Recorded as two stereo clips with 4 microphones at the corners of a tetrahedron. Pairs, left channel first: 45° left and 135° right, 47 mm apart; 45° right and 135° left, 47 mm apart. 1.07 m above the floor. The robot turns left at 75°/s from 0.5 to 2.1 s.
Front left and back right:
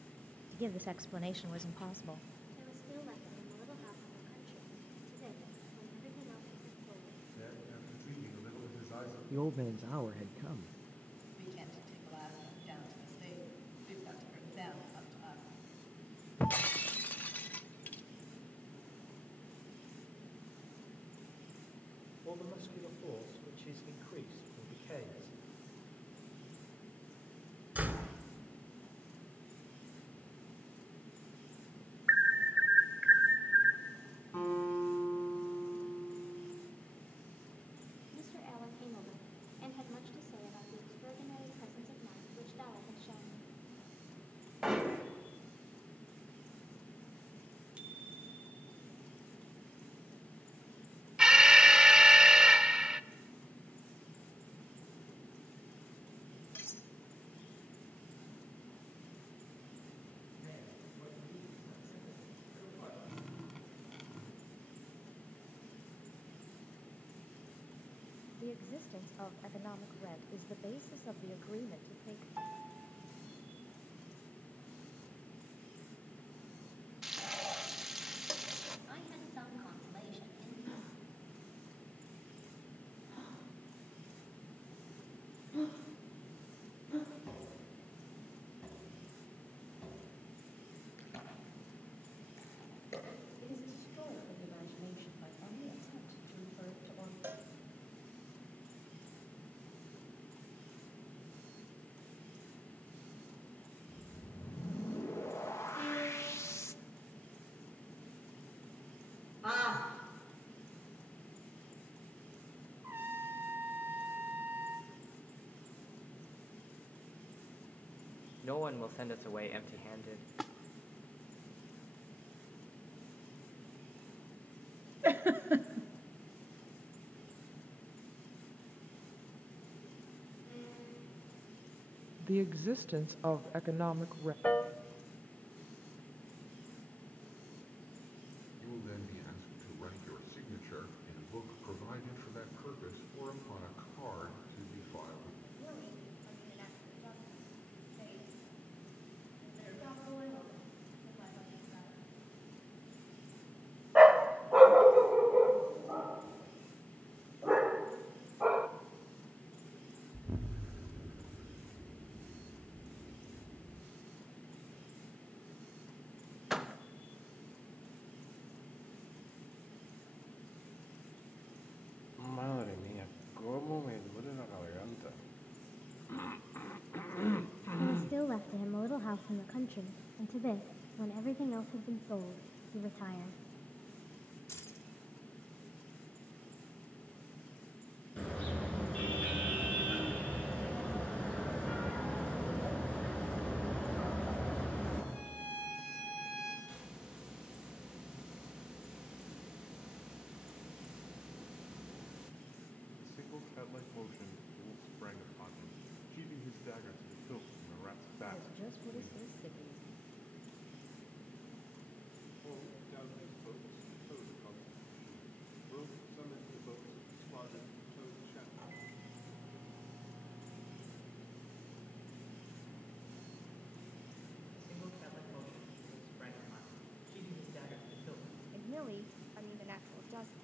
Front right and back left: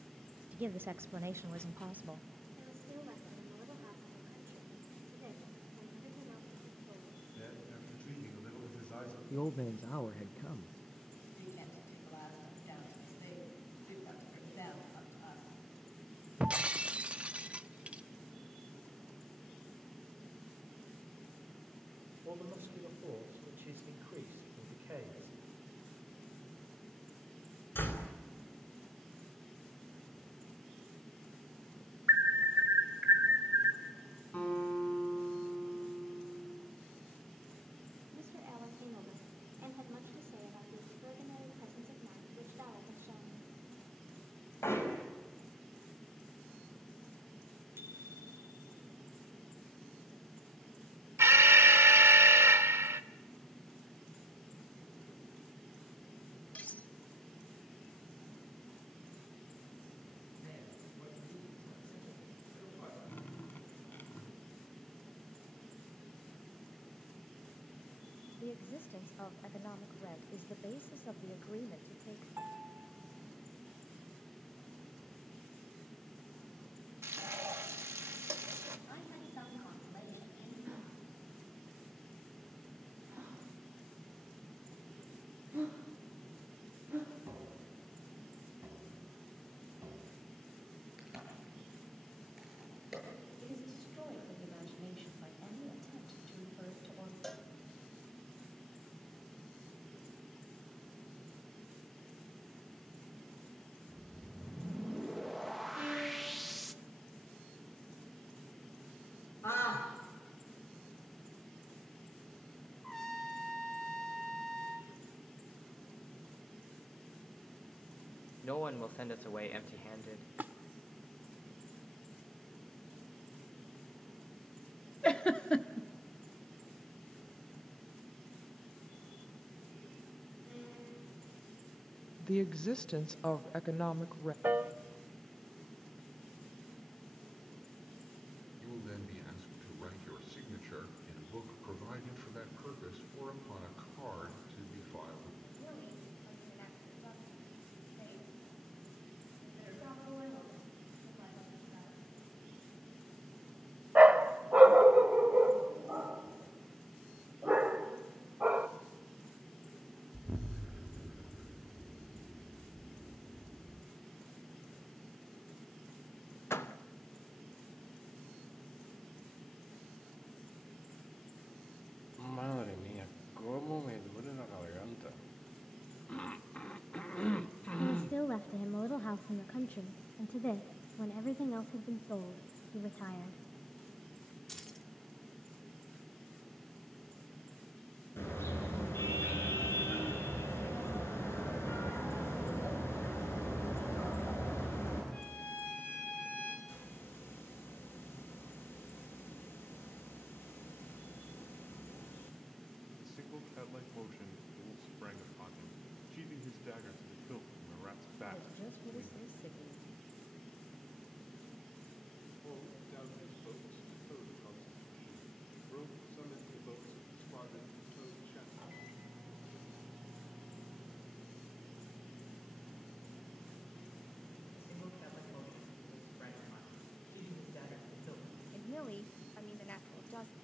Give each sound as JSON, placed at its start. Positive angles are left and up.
{"t": 0.5, "sound": "a woman speaking", "azimuth_deg": -165, "distance_m": 0.5}
{"t": 2.6, "sound": "a woman speaking", "azimuth_deg": 140, "distance_m": 3.5}
{"t": 7.3, "sound": "a man speaking", "azimuth_deg": 20, "distance_m": 5.5}
{"t": 9.3, "sound": "a man speaking", "azimuth_deg": -85, "distance_m": 0.5}
{"t": 11.4, "sound": "a woman speaking", "azimuth_deg": -40, "distance_m": 8.0}
{"t": 16.4, "sound": "breaking glass", "azimuth_deg": 80, "distance_m": 0.6}
{"t": 22.2, "sound": "a man speaking", "azimuth_deg": 100, "distance_m": 4.0}
{"t": 27.8, "sound": "a door slam", "azimuth_deg": -80, "distance_m": 4.0}
{"t": 32.1, "sound": "an alarm", "azimuth_deg": 160, "distance_m": 1.3}
{"t": 34.3, "sound": "a guitar", "azimuth_deg": 10, "distance_m": 6.5}
{"t": 38.1, "sound": "a woman speaking", "azimuth_deg": 115, "distance_m": 3.5}
{"t": 44.6, "sound": "hammering", "azimuth_deg": -50, "distance_m": 5.0}
{"t": 47.8, "sound": "a bicycle bell", "azimuth_deg": 160, "distance_m": 2.5}
{"t": 51.2, "sound": "an alarm", "azimuth_deg": 150, "distance_m": 0.8}
{"t": 56.5, "sound": "cutlery clinking", "azimuth_deg": 10, "distance_m": 1.2}
{"t": 60.4, "sound": "a man speaking", "azimuth_deg": 20, "distance_m": 10.0}
{"t": 63.1, "sound": "dripping", "azimuth_deg": -40, "distance_m": 1.4}
{"t": 68.3, "sound": "a woman speaking", "azimuth_deg": 0, "distance_m": 0.8}
{"t": 72.4, "sound": "a piano", "azimuth_deg": 170, "distance_m": 3.0}
{"t": 77.0, "sound": "frying", "azimuth_deg": 145, "distance_m": 1.3}
{"t": 78.9, "sound": "a woman speaking", "azimuth_deg": -40, "distance_m": 7.5}
{"t": 80.7, "sound": "a gasp", "azimuth_deg": 85, "distance_m": 6.0}
{"t": 87.3, "sound": "tapping", "azimuth_deg": 115, "distance_m": 3.0}
{"t": 91.0, "sound": "a crack", "azimuth_deg": 55, "distance_m": 8.0}
{"t": 93.4, "sound": "a woman speaking", "azimuth_deg": 40, "distance_m": 6.0}
{"t": 97.2, "sound": "a cowbell", "azimuth_deg": -125, "distance_m": 0.8}
{"t": 103.9, "sound": "a whoosh", "azimuth_deg": 45, "distance_m": 0.9}
{"t": 105.7, "sound": "a violin", "azimuth_deg": 80, "distance_m": 7.5}
{"t": 109.4, "sound": "a scream", "azimuth_deg": -35, "distance_m": 5.0}
{"t": 112.8, "sound": "a trumpet", "azimuth_deg": -120, "distance_m": 1.7}
{"t": 118.4, "sound": "a man speaking", "azimuth_deg": 10, "distance_m": 1.1}
{"t": 120.4, "sound": "a splash", "azimuth_deg": 140, "distance_m": 0.8}
{"t": 125.0, "sound": "a giggle", "azimuth_deg": -110, "distance_m": 1.0}
{"t": 130.4, "sound": "a violin", "azimuth_deg": 45, "distance_m": 9.5}
{"t": 132.2, "sound": "a woman speaking", "azimuth_deg": -110, "distance_m": 0.6}
{"t": 134.4, "sound": "a piano", "azimuth_deg": 95, "distance_m": 0.8}
{"t": 138.6, "sound": "a man speaking", "azimuth_deg": 50, "distance_m": 3.5}
{"t": 145.4, "sound": "a woman speaking", "azimuth_deg": -5, "distance_m": 5.5}
{"t": 149.4, "sound": "a woman speaking", "azimuth_deg": 100, "distance_m": 6.5}
{"t": 153.9, "sound": "a dog barking", "azimuth_deg": 175, "distance_m": 1.0}
{"t": 160.1, "sound": "an explosion", "azimuth_deg": -150, "distance_m": 0.9}
{"t": 166.5, "sound": "a door slam", "azimuth_deg": -50, "distance_m": 0.8}
{"t": 172.2, "sound": "a cough", "azimuth_deg": 20, "distance_m": 1.3}
{"t": 177.8, "sound": "a woman speaking", "azimuth_deg": 5, "distance_m": 0.7}
{"t": 184.5, "sound": "keys jangling", "azimuth_deg": 40, "distance_m": 1.6}
{"t": 188.2, "sound": "a car horn", "azimuth_deg": -15, "distance_m": 8.0}
{"t": 195.1, "sound": "a violin", "azimuth_deg": 15, "distance_m": 7.5}
{"t": 196.7, "sound": "a hiss", "azimuth_deg": -65, "distance_m": 1.9}
{"t": 202.9, "sound": "a man speaking", "azimuth_deg": 50, "distance_m": 1.1}
{"t": 208.2, "sound": "a woman speaking", "azimuth_deg": -5, "distance_m": 1.8}
{"t": 212.4, "sound": "a man speaking", "azimuth_deg": 10, "distance_m": 3.0}
{"t": 218.6, "sound": "a microwave", "azimuth_deg": -160, "distance_m": 2.5}
{"t": 224.5, "sound": "a man speaking", "azimuth_deg": -20, "distance_m": 5.0}
{"t": 228.5, "sound": "a woman speaking", "azimuth_deg": -100, "distance_m": 0.9}